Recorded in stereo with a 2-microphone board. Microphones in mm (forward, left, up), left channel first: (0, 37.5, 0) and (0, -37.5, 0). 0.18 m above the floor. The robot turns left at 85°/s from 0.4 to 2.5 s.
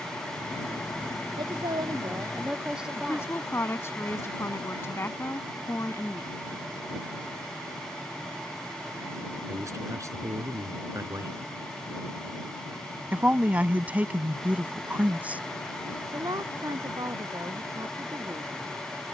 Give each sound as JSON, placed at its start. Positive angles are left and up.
{"t": 1.4, "sound": "a woman speaking", "azimuth_deg": -75}
{"t": 3.0, "sound": "a woman speaking", "side_deg": 35}
{"t": 9.5, "sound": "a man speaking", "side_deg": -45}
{"t": 13.1, "sound": "a woman speaking", "side_deg": -20}
{"t": 16.1, "sound": "a woman speaking", "side_deg": -55}